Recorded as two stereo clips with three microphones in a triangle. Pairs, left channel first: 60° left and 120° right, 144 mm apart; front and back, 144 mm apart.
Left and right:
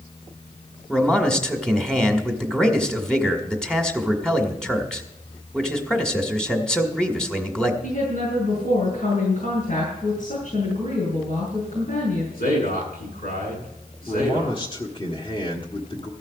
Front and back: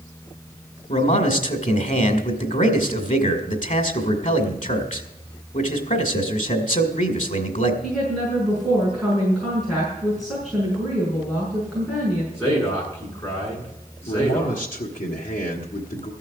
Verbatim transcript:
Romanus took in hand with the greatest of vigor the task of repelling the Turks, which his predecessors had so grievously neglected. He had never before come in contact with such an agreeable lot of companions. Zadok, he cried. Zadok. Romanus took in hand with the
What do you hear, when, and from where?
0.9 s a man speaking: 25° right, 1.9 m
7.8 s a woman speaking: 90° left, 6 m
12.3 s a man speaking: 70° left, 8 m
14.1 s a man speaking: 10° left, 1.5 m